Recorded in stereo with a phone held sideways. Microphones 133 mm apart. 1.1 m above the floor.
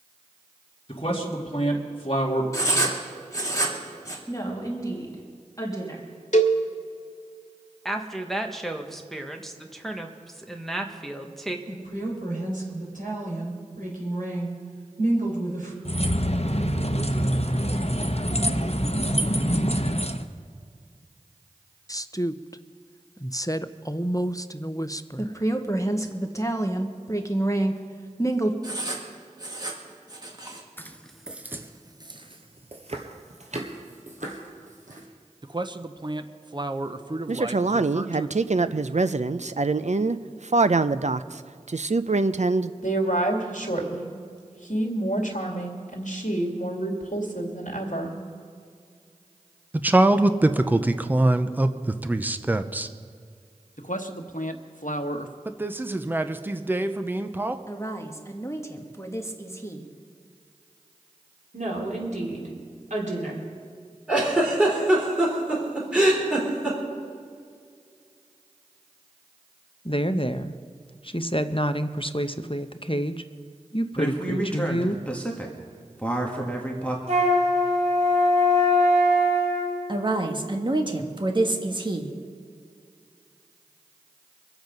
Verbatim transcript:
To question the plant, flower. No, indeed. A dinner. After that show of spirits, the turnips in that field take the Preoperhensum battalion, breaking rain, mingled with the fruit. Stooped and said almost in a whisper, the Preoperhensum battalion, breaking rain, mingled. Question the plant, flower, or fruit of Mister life. Mister Trelawney had taken up his residence at an inn far down the docks to superintend. They arrived shortly, he more charming and she more repulsive than ever. The child with difficulty climbed up the three steps. To question the plant, flower. But this is His Majesty's day for being Pope. Arise, anoint him, for this is he. No, indeed, a dinner. There, there, she said, nodding persuasively at the cage. You pretty But if we return you. to the Pacific, far from every puck. Arise, anoint him, for this is he.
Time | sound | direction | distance
0.9 | a man speaking | 40° left (ahead or behind) | 1.8 m
2.5 | writing | 25° left (ahead or behind) | 2 m
4.3 | a woman speaking | 25° left (ahead or behind) | 1.9 m
6.3 | a cowbell | 60° left (ahead or behind) | 1.3 m
7.8 | a woman speaking | centre (ahead or behind) | 1.3 m
11.7 | a woman speaking | 85° right | 4.5 m
15.8 | keys jangling | 50° left (ahead or behind) | 0.7 m
21.9 | a woman speaking | 25° left (ahead or behind) | 0.5 m
25.2 | a woman speaking | 20° left (ahead or behind) | 1.2 m
28.6 | writing | 30° right (ahead or behind) | 2 m
30.8 | footsteps | 15° left (ahead or behind) | 1.1 m
35.4 | a man speaking | 35° right (ahead or behind) | 0.7 m
37.3 | a man speaking | 60° right (ahead or behind) | 0.5 m
42.8 | a woman speaking | 65° left (ahead or behind) | 2.5 m
49.7 | a man speaking | 15° right (ahead or behind) | 0.6 m
53.8 | a man speaking | 75° left (ahead or behind) | 1.0 m
55.5 | a man speaking | 15° right (ahead or behind) | 0.6 m
57.7 | a woman speaking | 20° left (ahead or behind) | 1.4 m
61.5 | a woman speaking | 60° right (ahead or behind) | 3.5 m
64.1 | a giggle | 10° right (ahead or behind) | 3.5 m
69.8 | a woman speaking | 40° left (ahead or behind) | 0.6 m
74.0 | a man speaking | 10° left (ahead or behind) | 1.6 m
77.1 | a flute | 55° right (ahead or behind) | 5.5 m
79.9 | a woman speaking | 35° right (ahead or behind) | 1.4 m